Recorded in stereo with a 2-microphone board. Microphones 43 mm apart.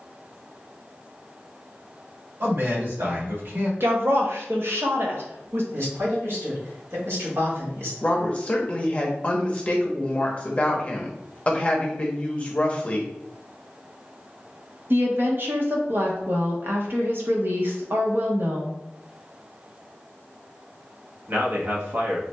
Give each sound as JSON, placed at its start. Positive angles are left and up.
{"t": 2.4, "sound": "a man speaking", "side_deg": -75, "distance_m": 1.9}
{"t": 3.8, "sound": "a woman speaking", "side_deg": -65, "distance_m": 0.8}
{"t": 5.7, "sound": "a man speaking", "side_deg": -75, "distance_m": 1.3}
{"t": 8.0, "sound": "a woman speaking", "side_deg": 30, "distance_m": 0.7}
{"t": 14.9, "sound": "a woman speaking", "side_deg": -55, "distance_m": 0.8}
{"t": 21.3, "sound": "a man speaking", "side_deg": -50, "distance_m": 1.0}